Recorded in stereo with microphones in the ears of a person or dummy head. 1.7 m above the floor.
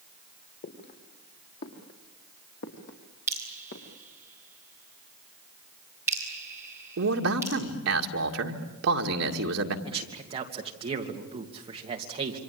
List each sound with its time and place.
0.6 s footsteps: 60° left (ahead or behind), 3.5 m; by 3.9 s 55° left (ahead or behind), 3.5 m
3.3 s dripping: 20° right (ahead or behind), 5.5 m
7.0 s a man speaking: 80° right, 2 m
9.8 s a man speaking: 35° right (ahead or behind), 2.5 m